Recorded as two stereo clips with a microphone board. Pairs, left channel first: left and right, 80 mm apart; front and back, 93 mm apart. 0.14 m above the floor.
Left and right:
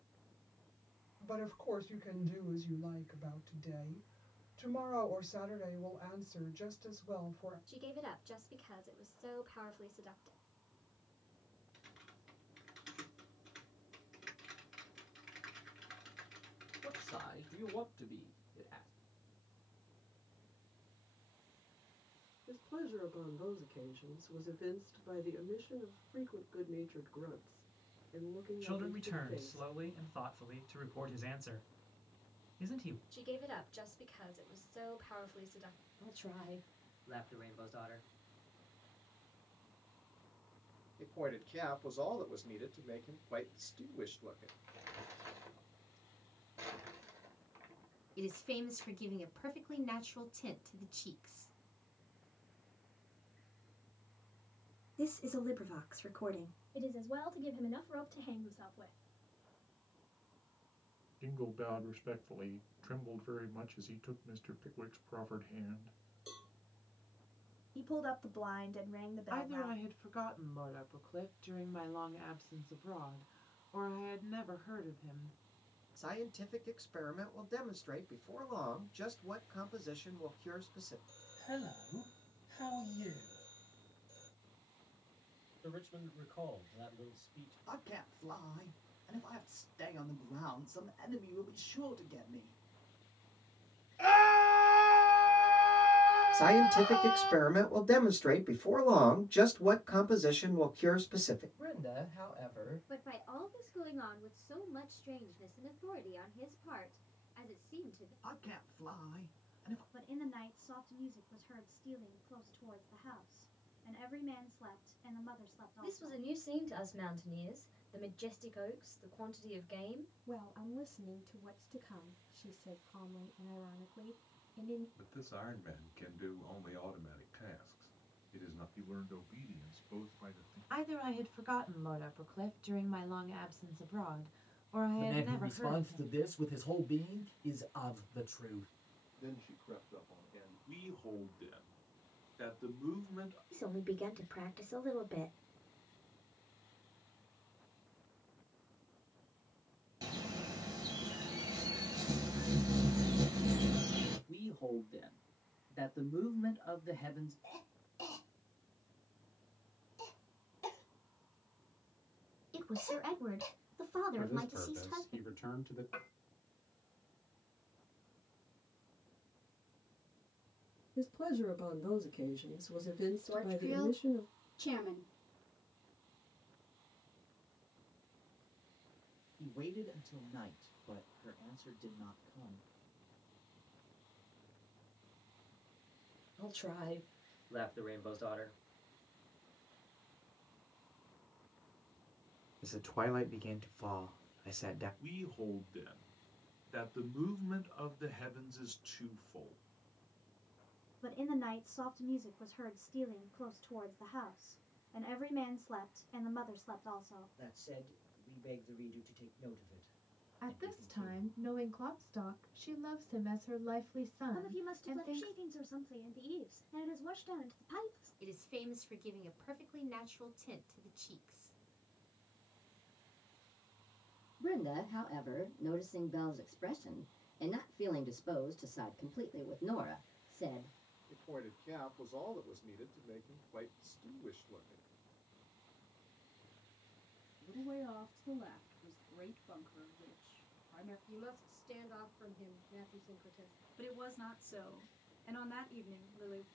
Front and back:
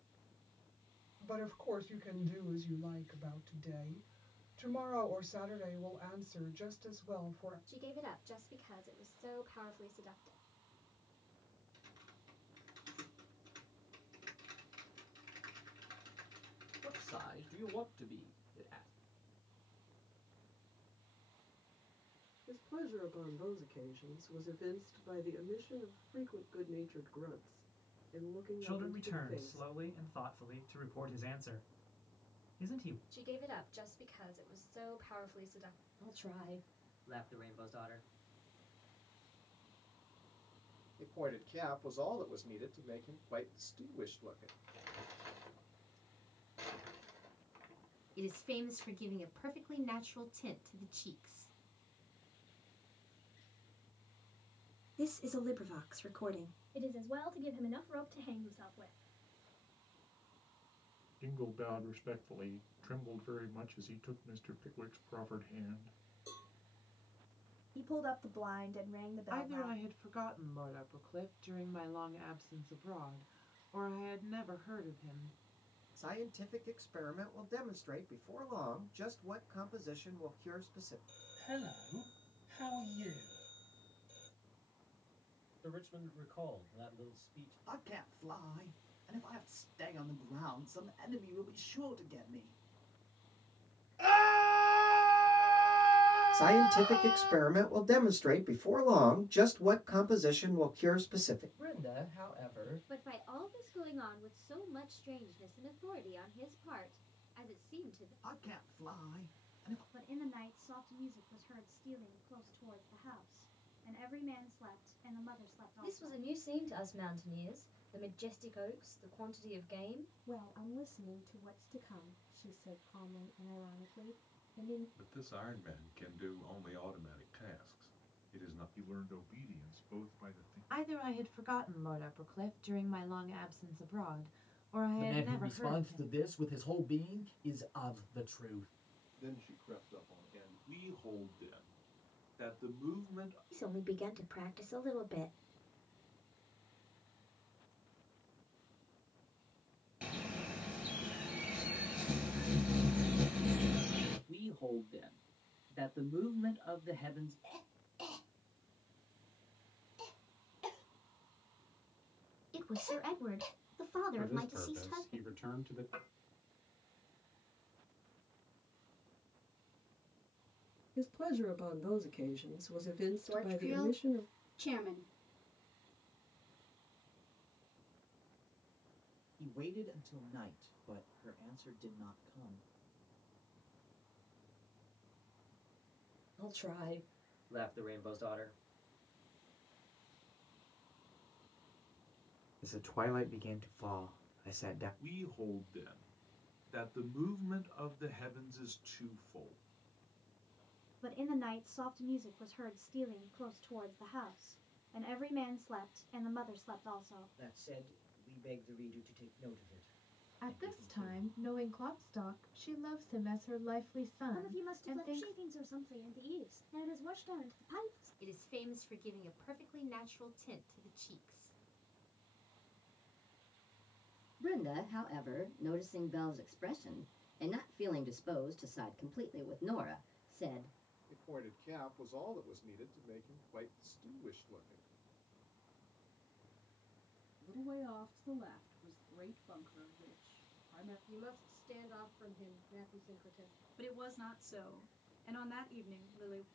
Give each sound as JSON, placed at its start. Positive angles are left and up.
{"t": 1.2, "sound": "a woman speaking", "azimuth_deg": 120, "distance_m": 2.5}
{"t": 7.7, "sound": "a woman speaking", "azimuth_deg": -165, "distance_m": 1.5}
{"t": 11.7, "sound": "typing on a keyboard", "azimuth_deg": -175, "distance_m": 1.3}
{"t": 16.8, "sound": "a man speaking", "azimuth_deg": 70, "distance_m": 1.3}
{"t": 22.5, "sound": "a woman speaking", "azimuth_deg": -145, "distance_m": 1.3}
{"t": 28.6, "sound": "a man speaking", "azimuth_deg": -10, "distance_m": 1.6}
{"t": 33.1, "sound": "a woman speaking", "azimuth_deg": 170, "distance_m": 2.0}
{"t": 36.0, "sound": "a man speaking", "azimuth_deg": 135, "distance_m": 1.4}
{"t": 41.0, "sound": "a man speaking", "azimuth_deg": 175, "distance_m": 1.5}
{"t": 44.5, "sound": "crumpling", "azimuth_deg": -130, "distance_m": 1.0}
{"t": 48.2, "sound": "a woman speaking", "azimuth_deg": 145, "distance_m": 1.2}
{"t": 55.0, "sound": "a woman speaking", "azimuth_deg": 90, "distance_m": 1.1}
{"t": 56.7, "sound": "a woman speaking", "azimuth_deg": 115, "distance_m": 1.9}
{"t": 61.2, "sound": "a man speaking", "azimuth_deg": -140, "distance_m": 1.1}
{"t": 66.3, "sound": "a cowbell", "azimuth_deg": -170, "distance_m": 1.3}
{"t": 67.8, "sound": "a woman speaking", "azimuth_deg": 165, "distance_m": 1.4}
{"t": 69.3, "sound": "a woman speaking", "azimuth_deg": 125, "distance_m": 1.1}
{"t": 76.0, "sound": "a man speaking", "azimuth_deg": 170, "distance_m": 1.2}
{"t": 81.1, "sound": "a man speaking", "azimuth_deg": 115, "distance_m": 2.5}
{"t": 85.6, "sound": "a man speaking", "azimuth_deg": 135, "distance_m": 2.5}
{"t": 87.7, "sound": "a man speaking", "azimuth_deg": 135, "distance_m": 2.5}
{"t": 94.0, "sound": "a scream", "azimuth_deg": 160, "distance_m": 2.5}
{"t": 96.3, "sound": "a man speaking", "azimuth_deg": 155, "distance_m": 2.5}
{"t": 101.5, "sound": "a woman speaking", "azimuth_deg": 125, "distance_m": 2.5}
{"t": 102.9, "sound": "a woman speaking", "azimuth_deg": 110, "distance_m": 1.3}
{"t": 108.2, "sound": "a man speaking", "azimuth_deg": 45, "distance_m": 1.7}
{"t": 109.9, "sound": "a woman speaking", "azimuth_deg": 150, "distance_m": 1.9}
{"t": 115.8, "sound": "a woman speaking", "azimuth_deg": 165, "distance_m": 2.0}
{"t": 120.3, "sound": "a woman speaking", "azimuth_deg": 0, "distance_m": 1.7}
{"t": 125.0, "sound": "a man speaking", "azimuth_deg": 80, "distance_m": 1.5}
{"t": 128.8, "sound": "a man speaking", "azimuth_deg": -140, "distance_m": 1.2}
{"t": 130.7, "sound": "a woman speaking", "azimuth_deg": -135, "distance_m": 1.1}
{"t": 135.0, "sound": "a man speaking", "azimuth_deg": 60, "distance_m": 1.3}
{"t": 139.2, "sound": "a man speaking", "azimuth_deg": 125, "distance_m": 1.8}
{"t": 140.7, "sound": "a man speaking", "azimuth_deg": 165, "distance_m": 1.8}
{"t": 143.5, "sound": "a woman speaking", "azimuth_deg": 60, "distance_m": 1.2}
{"t": 150.0, "sound": "a bird", "azimuth_deg": -110, "distance_m": 0.9}
{"t": 154.3, "sound": "a man speaking", "azimuth_deg": 125, "distance_m": 1.9}
{"t": 157.4, "sound": "a cough", "azimuth_deg": 105, "distance_m": 1.3}
{"t": 162.5, "sound": "a woman speaking", "azimuth_deg": -115, "distance_m": 1.1}
{"t": 164.2, "sound": "a man speaking", "azimuth_deg": 130, "distance_m": 2.5}
{"t": 165.9, "sound": "dishes clattering", "azimuth_deg": 155, "distance_m": 2.5}
{"t": 171.0, "sound": "a woman speaking", "azimuth_deg": 95, "distance_m": 1.9}
{"t": 173.3, "sound": "a woman speaking", "azimuth_deg": 100, "distance_m": 2.5}
{"t": 179.4, "sound": "a man speaking", "azimuth_deg": 130, "distance_m": 2.0}
{"t": 186.4, "sound": "a man speaking", "azimuth_deg": 170, "distance_m": 1.7}
{"t": 192.6, "sound": "a man speaking", "azimuth_deg": 25, "distance_m": 1.1}
{"t": 195.0, "sound": "a man speaking", "azimuth_deg": -165, "distance_m": 1.2}
{"t": 201.0, "sound": "a woman speaking", "azimuth_deg": 110, "distance_m": 1.2}
{"t": 207.4, "sound": "a man speaking", "azimuth_deg": 115, "distance_m": 2.5}
{"t": 210.4, "sound": "a woman speaking", "azimuth_deg": -105, "distance_m": 1.1}
{"t": 214.3, "sound": "a woman speaking", "azimuth_deg": 150, "distance_m": 1.5}
{"t": 218.2, "sound": "a woman speaking", "azimuth_deg": -35, "distance_m": 1.1}
{"t": 224.4, "sound": "a woman speaking", "azimuth_deg": 95, "distance_m": 2.5}
{"t": 231.1, "sound": "a man speaking", "azimuth_deg": 145, "distance_m": 2.0}
{"t": 237.4, "sound": "a woman speaking", "azimuth_deg": 165, "distance_m": 2.0}
{"t": 241.1, "sound": "a woman speaking", "azimuth_deg": -175, "distance_m": 1.6}
{"t": 243.8, "sound": "a woman speaking", "azimuth_deg": 100, "distance_m": 1.4}